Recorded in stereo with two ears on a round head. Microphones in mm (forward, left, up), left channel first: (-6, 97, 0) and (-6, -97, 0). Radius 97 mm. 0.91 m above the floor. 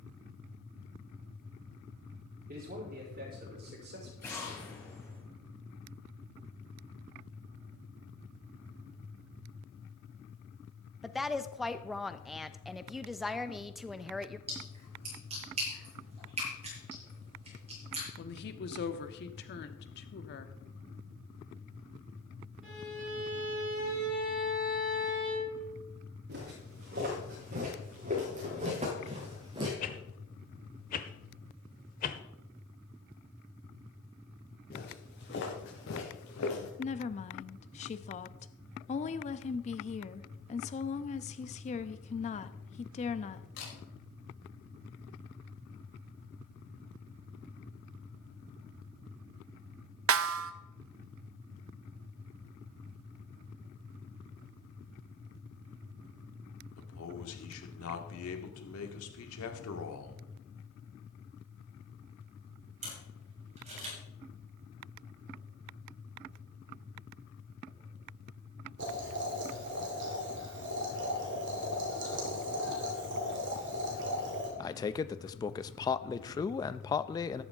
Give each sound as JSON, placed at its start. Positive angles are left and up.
{"t": 2.5, "sound": "a man speaking", "side_deg": -40, "distance_m": 3.0}
{"t": 4.2, "sound": "an explosion", "side_deg": 10, "distance_m": 6.0}
{"t": 11.0, "sound": "a woman speaking", "side_deg": 0, "distance_m": 0.6}
{"t": 14.5, "sound": "a splash", "side_deg": -30, "distance_m": 7.0}
{"t": 18.2, "sound": "a woman speaking", "side_deg": 50, "distance_m": 1.4}
{"t": 22.6, "sound": "a violin", "side_deg": -5, "distance_m": 8.0}
{"t": 26.3, "sound": "footsteps", "side_deg": -50, "distance_m": 7.5}
{"t": 29.8, "sound": "a whoosh", "side_deg": 40, "distance_m": 1.1}
{"t": 34.7, "sound": "footsteps", "side_deg": 45, "distance_m": 4.5}
{"t": 36.8, "sound": "a woman speaking", "side_deg": 35, "distance_m": 0.8}
{"t": 43.6, "sound": "a camera shutter", "side_deg": 80, "distance_m": 5.0}
{"t": 50.1, "sound": "a snare drum", "side_deg": -65, "distance_m": 0.7}
{"t": 56.8, "sound": "a man speaking", "side_deg": 75, "distance_m": 2.0}
{"t": 62.8, "sound": "a camera shutter", "side_deg": -30, "distance_m": 7.5}
{"t": 68.8, "sound": "boiling", "side_deg": -55, "distance_m": 3.0}
{"t": 74.6, "sound": "a man speaking", "side_deg": 15, "distance_m": 0.5}